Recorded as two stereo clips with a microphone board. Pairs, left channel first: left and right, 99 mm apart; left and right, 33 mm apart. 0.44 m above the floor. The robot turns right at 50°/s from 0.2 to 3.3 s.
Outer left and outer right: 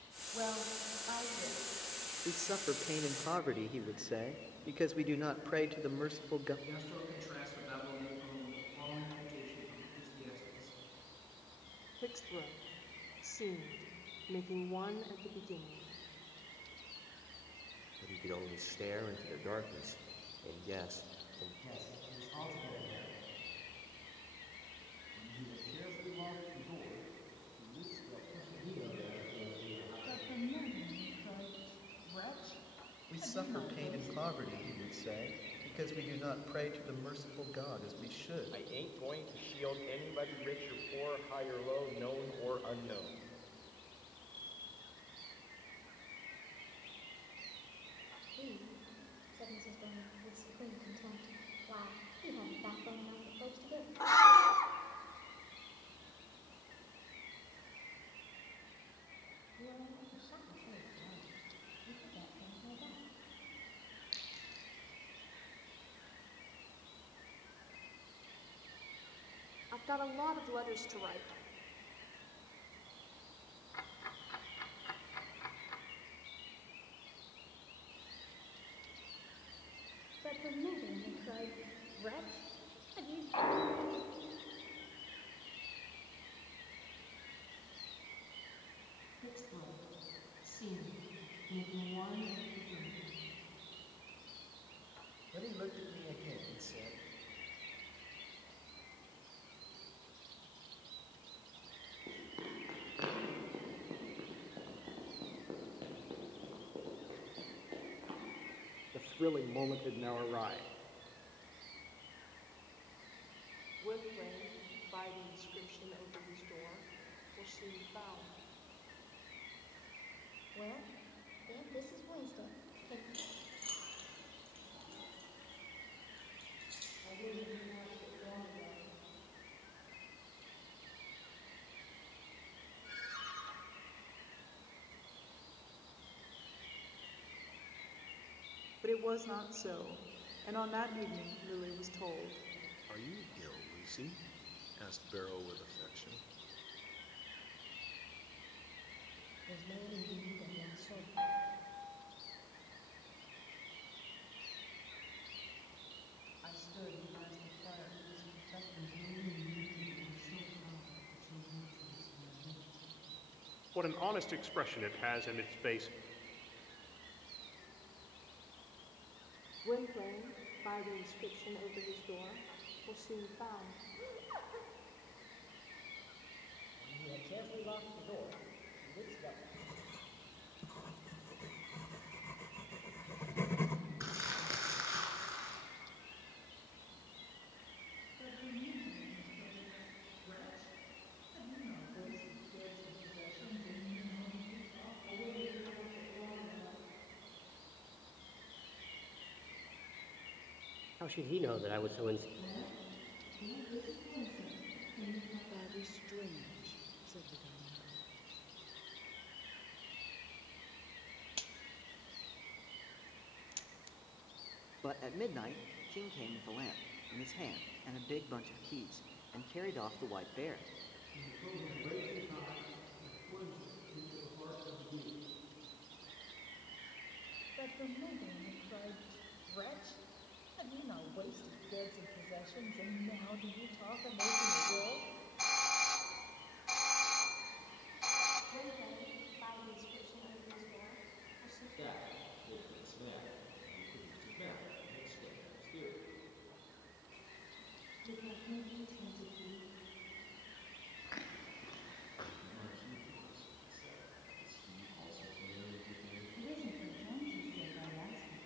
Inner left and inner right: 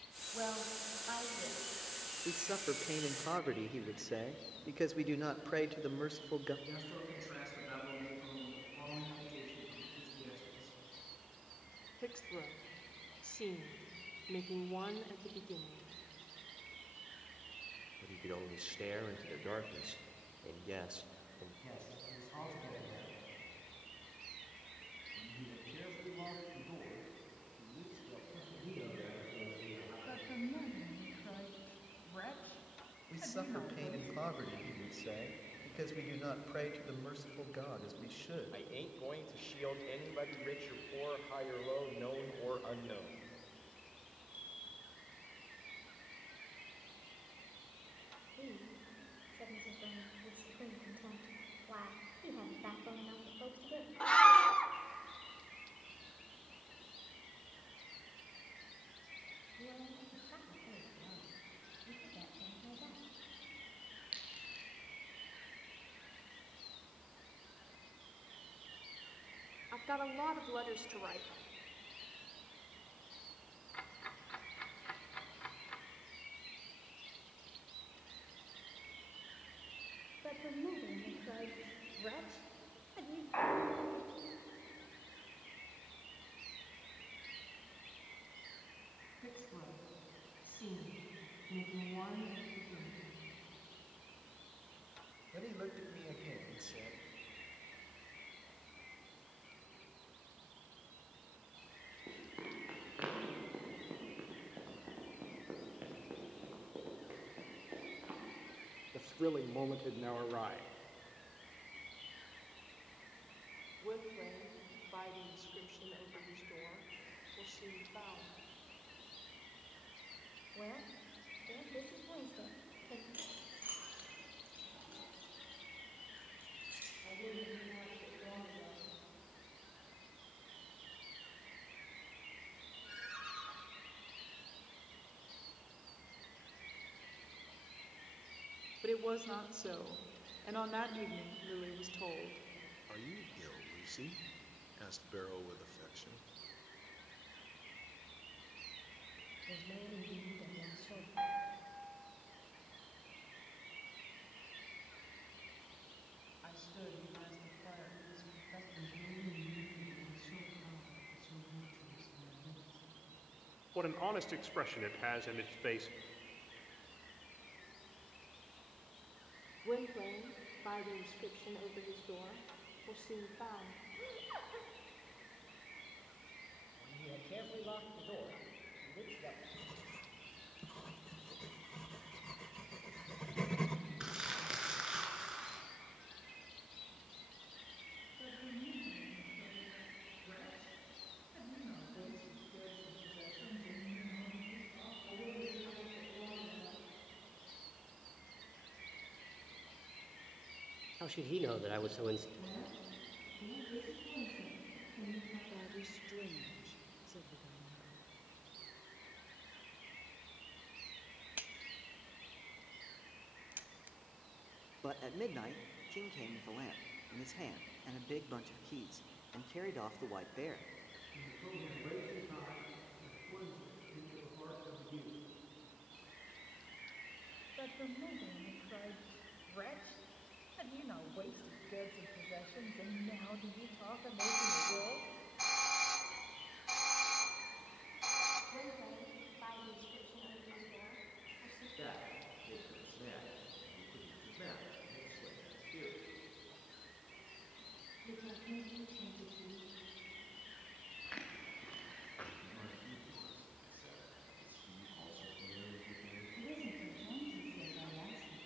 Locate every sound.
0.3 s a woman speaking: 30° right (ahead or behind), 3 m; by 2.1 s 50° right (ahead or behind), 3 m
2.2 s a man speaking: 70° right, 0.8 m; by 6.6 s 20° right, 0.8 m
6.7 s a man speaking: centre (ahead or behind), 5.5 m
12.0 s a woman speaking: 35° left (ahead or behind), 0.9 m
18.0 s a man speaking: 30° right (ahead or behind), 1.2 m
21.6 s a man speaking: 35° left (ahead or behind), 4 m
25.1 s a man speaking: 35° right (ahead or behind), 3 m
28.3 s a man speaking: 80° right, 6.5 m
30.1 s a woman speaking: 65° left (ahead or behind), 2.5 m
33.1 s a man speaking: 5° right (ahead or behind), 2 m
38.5 s a man speaking: 15° left (ahead or behind), 1.7 m
44.3 s a bell: 70° right (ahead or behind), 8.5 m
48.4 s a woman speaking: 55° right (ahead or behind), 2 m
54.0 s a scream: 35° left (ahead or behind), 1.2 m
59.6 s a woman speaking: 65° left (ahead or behind), 2 m
64.1 s a clink: 40° right (ahead or behind), 4.5 m
69.7 s a woman speaking: 45° right (ahead or behind), 1.1 m
73.7 s ticking: 35° left (ahead or behind), 1.0 m
80.2 s a woman speaking: 15° right (ahead or behind), 1.4 m
83.3 s a clunk: 70° left (ahead or behind), 3.5 m
89.2 s a woman speaking: 75° left (ahead or behind), 4 m
95.3 s a man speaking: 30° right (ahead or behind), 2 m
102.1 s running footsteps: 35° right (ahead or behind), 6.5 m; by 108.2 s 65° right (ahead or behind), 7 m
108.9 s a man speaking: 20° right (ahead or behind), 0.8 m
113.8 s a woman speaking: 5° left (ahead or behind), 2.0 m
120.5 s a woman speaking: 55° left (ahead or behind), 1.8 m
123.1 s cutlery clinking: 75° right (ahead or behind), 5 m
127.0 s a woman speaking: 45° left (ahead or behind), 10 m
132.8 s a ringtone: 30° right (ahead or behind), 6.5 m
138.8 s a woman speaking: 30° right (ahead or behind), 1.1 m
142.9 s a man speaking: 10° left (ahead or behind), 0.9 m
149.5 s a woman speaking: 40° left (ahead or behind), 2.5 m
151.2 s a piano: 45° right (ahead or behind), 3 m
156.4 s a woman speaking: 30° left (ahead or behind), 3 m
158.8 s a woman speaking: 30° left (ahead or behind), 3.5 m
163.8 s a man speaking: 5° right (ahead or behind), 0.8 m
169.7 s a woman speaking: 35° left (ahead or behind), 1.0 m
174.0 s laughter: 45° right (ahead or behind), 1.9 m
176.8 s a man speaking: 45° left (ahead or behind), 2.5 m
179.5 s writing: 25° left (ahead or behind), 1.1 m
184.0 s crumpling: 30° right (ahead or behind), 4.5 m
188.2 s a woman speaking: 40° left (ahead or behind), 6.5 m
195.0 s a woman speaking: 10° right (ahead or behind), 8 m
201.0 s a man speaking: 20° right (ahead or behind), 1.0 m
202.4 s a woman speaking: 75° left (ahead or behind), 4 m
205.5 s a woman speaking: 5° right (ahead or behind), 1.2 m
211.4 s a crack: 85° right, 0.9 m
214.8 s a man speaking: 10° left (ahead or behind), 0.8 m
221.1 s a man speaking: 55° right (ahead or behind), 4.5 m
227.6 s a woman speaking: 55° left (ahead or behind), 1.6 m
234.2 s a doorbell: 5° right (ahead or behind), 1.8 m
238.5 s a woman speaking: 40° left (ahead or behind), 4 m
241.8 s a man speaking: 75° left (ahead or behind), 5.5 m
248.0 s a woman speaking: 75° left (ahead or behind), 7 m
251.1 s footsteps: 35° left (ahead or behind), 4 m; by 252.3 s 55° left (ahead or behind), 3.5 m
252.4 s a man speaking: 65° right (ahead or behind), 4 m
256.4 s a woman speaking: centre (ahead or behind), 3 m